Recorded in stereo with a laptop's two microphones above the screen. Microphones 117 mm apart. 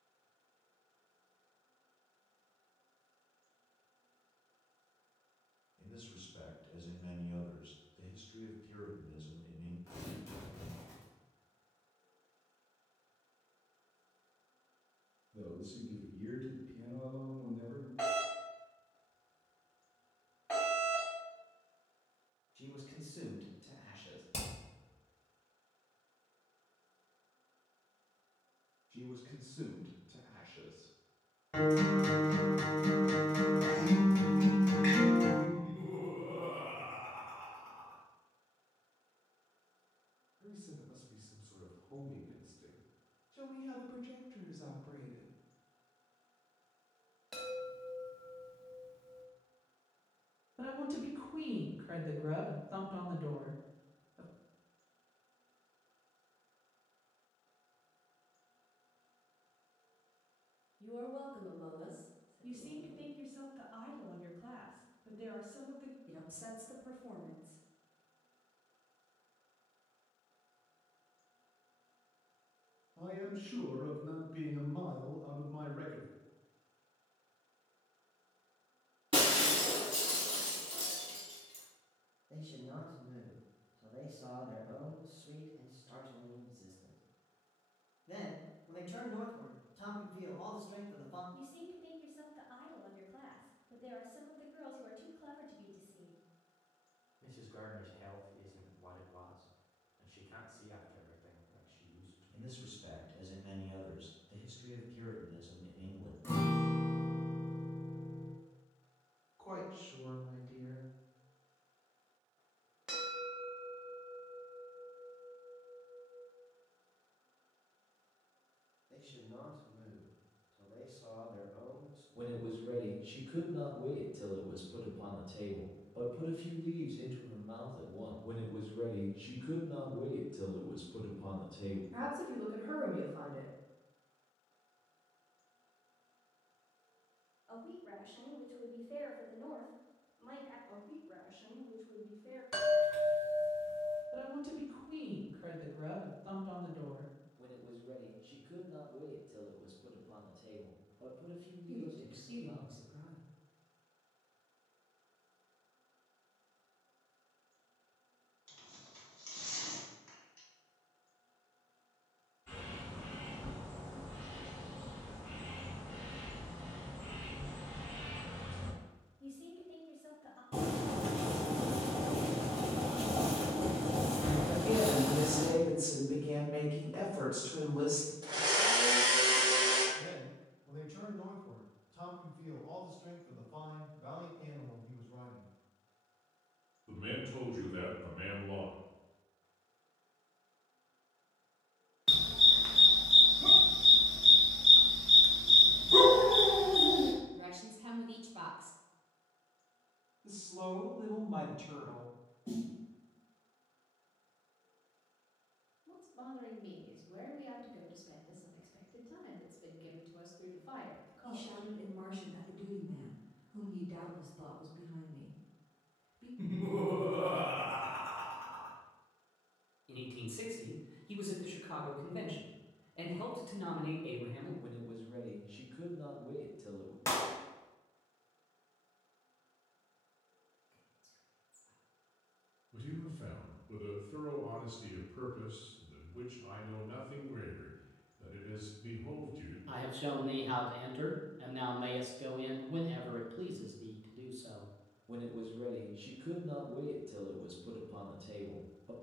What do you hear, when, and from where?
5.8 s a man speaking: 40° left (ahead or behind), 0.9 m
9.9 s tearing paper: 25° left (ahead or behind), 1.0 m
15.3 s a man speaking: 70° right (ahead or behind), 1.3 m
18.0 s a doorbell: 10° left (ahead or behind), 1.5 m
22.6 s a man speaking: 60° left (ahead or behind), 1.0 m
24.3 s hammering: 60° left (ahead or behind), 0.6 m
28.9 s a man speaking: 15° right (ahead or behind), 0.6 m
31.5 s a guitar: 15° left (ahead or behind), 1.4 m
35.5 s laughter: 15° left (ahead or behind), 1.6 m
40.4 s a man speaking: 40° right (ahead or behind), 0.9 m
43.3 s a woman speaking: 30° left (ahead or behind), 0.7 m
47.3 s a chime: centre (ahead or behind), 0.7 m
50.6 s a woman speaking: 20° right (ahead or behind), 1.0 m
60.8 s a woman speaking: 45° left (ahead or behind), 0.8 m
62.4 s a woman speaking: 5° right (ahead or behind), 1.3 m
66.1 s a woman speaking: 15° right (ahead or behind), 0.6 m
73.0 s a man speaking: 10° left (ahead or behind), 1.5 m
79.1 s breaking glass: 50° right (ahead or behind), 1.3 m
82.3 s a man speaking: 25° right (ahead or behind), 0.6 m
88.1 s a man speaking: 55° left (ahead or behind), 0.9 m
91.3 s a woman speaking: 10° right (ahead or behind), 1.3 m
97.2 s a man speaking: 30° left (ahead or behind), 1.0 m
102.3 s a man speaking: 55° right (ahead or behind), 1.3 m
106.2 s a guitar: 20° left (ahead or behind), 0.8 m
109.4 s a woman speaking: 5° left (ahead or behind), 1.3 m
112.9 s a bell: 5° right (ahead or behind), 0.6 m
118.9 s a man speaking: centre (ahead or behind), 1.0 m
122.2 s a man speaking: 50° right (ahead or behind), 1.2 m
128.2 s a man speaking: 40° left (ahead or behind), 0.6 m
131.9 s a woman speaking: 35° right (ahead or behind), 0.7 m
137.5 s a woman speaking: 15° left (ahead or behind), 1.3 m
140.7 s a woman speaking: 25° left (ahead or behind), 1.1 m
142.5 s a chime: centre (ahead or behind), 1.5 m
144.1 s a woman speaking: 45° right (ahead or behind), 1.1 m
147.4 s a man speaking: 40° right (ahead or behind), 0.6 m
151.7 s a woman speaking: 50° right (ahead or behind), 0.7 m
158.5 s tearing paper: 10° left (ahead or behind), 1.7 m
162.5 s a bird: 15° left (ahead or behind), 1.4 m
169.2 s a woman speaking: 15° left (ahead or behind), 1.3 m
170.5 s boiling: 55° right (ahead or behind), 0.9 m
174.5 s a woman speaking: centre (ahead or behind), 1.3 m
178.2 s a blender: 35° right (ahead or behind), 0.6 m
179.9 s a man speaking: 35° left (ahead or behind), 0.9 m
186.9 s a man speaking: 50° right (ahead or behind), 1.0 m
192.1 s a dog barking: centre (ahead or behind), 0.7 m
197.3 s a woman speaking: 55° right (ahead or behind), 0.6 m
200.2 s a woman speaking: 65° right (ahead or behind), 1.1 m
202.5 s a snare drum: 20° left (ahead or behind), 1.0 m
205.9 s a woman speaking: 40° left (ahead or behind), 0.9 m
211.2 s a woman speaking: 45° right (ahead or behind), 1.3 m
216.4 s laughter: 20° right (ahead or behind), 0.8 m
219.9 s a man speaking: 50° left (ahead or behind), 0.8 m
224.6 s a man speaking: 5° left (ahead or behind), 0.8 m
227.1 s a clap: 25° left (ahead or behind), 0.5 m
230.7 s whispering: 20° left (ahead or behind), 1.1 m
232.7 s a man speaking: 45° right (ahead or behind), 1.4 m
239.7 s a man speaking: 70° right (ahead or behind), 0.6 m
245.1 s a man speaking: 50° right (ahead or behind), 0.5 m